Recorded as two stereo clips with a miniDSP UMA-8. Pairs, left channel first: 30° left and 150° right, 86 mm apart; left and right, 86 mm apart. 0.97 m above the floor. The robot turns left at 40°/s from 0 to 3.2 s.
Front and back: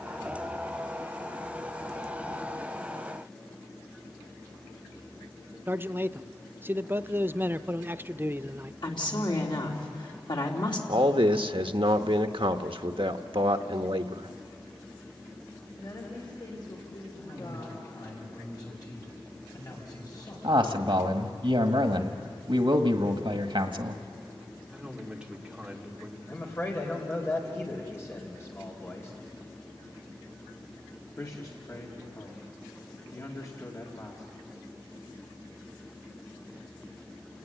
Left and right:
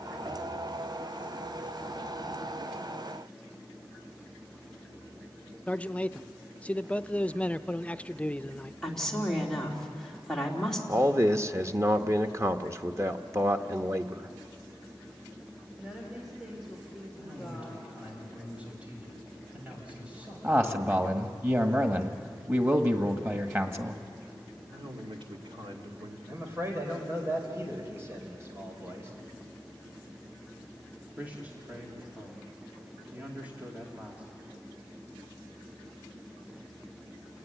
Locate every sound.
5.7 s a man speaking: 155° left, 0.5 m
8.8 s a woman speaking: 5° left, 3 m
10.9 s a man speaking: 145° right, 0.9 m
15.8 s a woman speaking: 5° right, 3.5 m
17.2 s a man speaking: 15° right, 6.5 m
20.4 s a man speaking: 150° right, 1.6 m
24.7 s a man speaking: 70° right, 2 m
26.3 s a man speaking: 30° right, 4.5 m
31.2 s a man speaking: 20° right, 2 m